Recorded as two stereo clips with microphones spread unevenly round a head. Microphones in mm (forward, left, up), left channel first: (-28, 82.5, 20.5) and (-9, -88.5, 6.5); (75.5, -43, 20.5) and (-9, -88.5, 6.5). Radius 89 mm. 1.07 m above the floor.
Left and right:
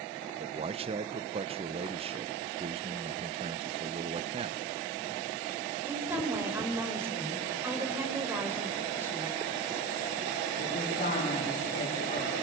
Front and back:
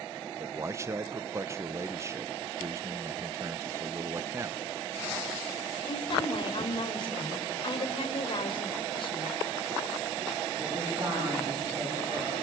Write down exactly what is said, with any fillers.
But why should I perplex your ladyship? Please me, and King Francis so little I can. In some way, I'm monitoring. I'll become your wife and affectionate.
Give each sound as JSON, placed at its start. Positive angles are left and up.
{"t": 0.4, "sound": "a man speaking", "azimuth_deg": -115, "distance_m": 0.9}
{"t": 5.9, "sound": "a woman speaking", "azimuth_deg": -5, "distance_m": 4.5}
{"t": 10.6, "sound": "a woman speaking", "azimuth_deg": 140, "distance_m": 9.0}